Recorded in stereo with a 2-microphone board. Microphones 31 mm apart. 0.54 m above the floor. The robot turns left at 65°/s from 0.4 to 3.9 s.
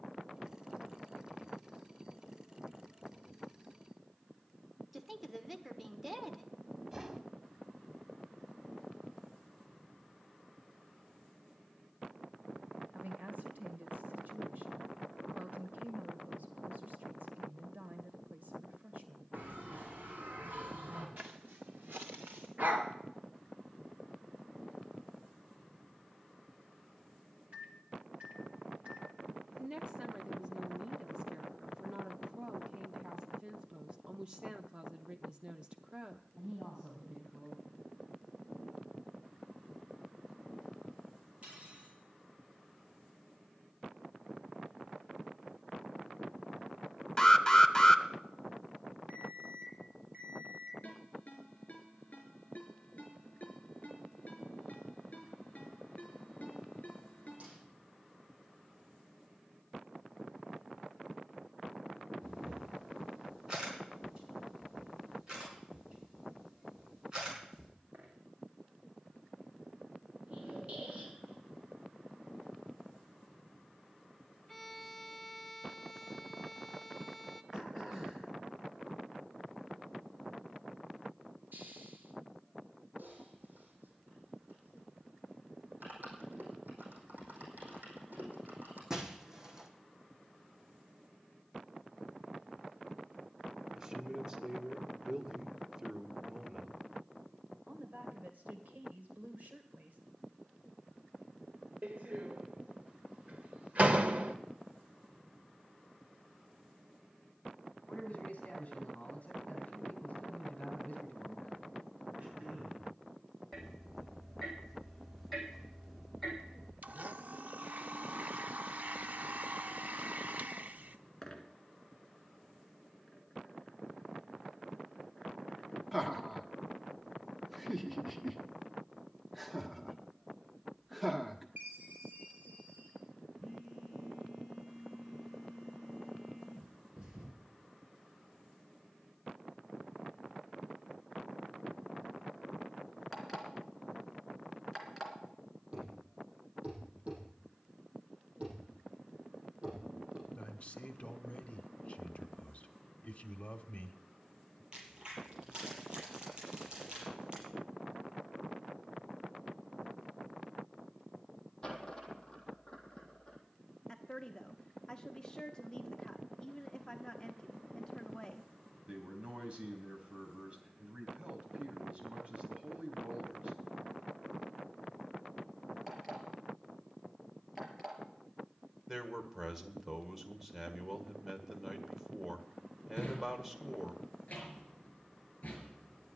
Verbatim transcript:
To think of the vicar being dead. Having ascertained its situation, Felton came out of those closer streets again and dined at a place of refreshment. Next summer there was no need of a scarecrow, for not a crow came past the fence post on which Santa Claus had written his notice to crow. And he also had been told. A few minutes later, Billy threw Mona. On the back of it stood Katie's blue shirtwaist. Take two. Order was re-established in the hall, except that a few people still moved about and whispered to one another. Ha ha ha. Ha ha. I'm saved already, she interposed. If you love me. At thirty, though, I shall be sure to leave the cup, even if I've not emptied it, and turn away. They were noisy in their fervors and repelled Peter as much as the holy rollers. There were present those whom Samuel had met the night before, and about a score.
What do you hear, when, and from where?
4.9 s a woman speaking: 10° right (ahead or behind), 1.2 m
6.9 s a whoosh: 15° right (ahead or behind), 2.0 m
12.9 s a woman speaking: 65° right (ahead or behind), 1.9 m
19.3 s a bell: 70° right (ahead or behind), 4 m
21.2 s footsteps: 60° right (ahead or behind), 2 m; by 22.5 s 75° right (ahead or behind), 3 m
22.6 s a dog barking: 65° right (ahead or behind), 2.5 m
27.5 s a microwave: 40° right (ahead or behind), 1.7 m
29.5 s a woman speaking: 25° right (ahead or behind), 0.7 m
36.4 s a woman speaking: 25° right (ahead or behind), 3.5 m
41.4 s cutlery clinking: 45° right (ahead or behind), 8.5 m
47.2 s an alarm: 25° left (ahead or behind), 1.1 m
49.1 s an alarm clock: 70° right (ahead or behind), 6.5 m
50.8 s a ringtone: 45° left (ahead or behind), 4.5 m
57.4 s a snare drum: 45° right (ahead or behind), 8 m
62.2 s a camera shutter: 25° right (ahead or behind), 6 m
67.9 s a dropped coin: 80° right, 3.5 m
70.3 s a squeak: 50° right (ahead or behind), 5 m
74.5 s a violin: 10° left (ahead or behind), 1.2 m
77.5 s throat clearing: 10° right (ahead or behind), 3 m
81.5 s a hiss: 70° right (ahead or behind), 2.5 m
83.0 s typing on a keyboard: 75° right (ahead or behind), 5 m
88.9 s breaking glass: 20° right (ahead or behind), 2 m
93.8 s a man speaking: 20° right (ahead or behind), 1.7 m
97.7 s a woman speaking: 60° right (ahead or behind), 2.5 m
101.8 s a door slam: 50° right (ahead or behind), 1.3 m
107.9 s a man speaking: 45° left (ahead or behind), 3.5 m
112.2 s throat clearing: 40° right (ahead or behind), 8.5 m
113.5 s ticking: 5° right (ahead or behind), 4 m
116.8 s a blender: 60° right (ahead or behind), 0.5 m
121.2 s a dropped coin: 10° left (ahead or behind), 1.5 m
125.9 s laughter: centre (ahead or behind), 1.2 m
131.6 s a chime: 70° right (ahead or behind), 6.5 m
133.4 s a phone buzzing: 10° right (ahead or behind), 4.5 m
137.0 s a thud: 30° right (ahead or behind), 3.5 m
143.1 s an alarm clock: 5° right (ahead or behind), 3 m
145.7 s a thud: 45° right (ahead or behind), 7.5 m
150.3 s a man speaking: 45° left (ahead or behind), 1.1 m
154.7 s a crack: 35° right (ahead or behind), 7.5 m
161.6 s a dropped coin: 15° left (ahead or behind), 3 m
163.9 s a woman speaking: 25° left (ahead or behind), 1.0 m
168.9 s a man speaking: 40° right (ahead or behind), 3 m
175.9 s an alarm clock: 10° right (ahead or behind), 4.5 m
178.9 s a man speaking: 10° right (ahead or behind), 1.8 m
182.9 s a drawer: 45° left (ahead or behind), 5 m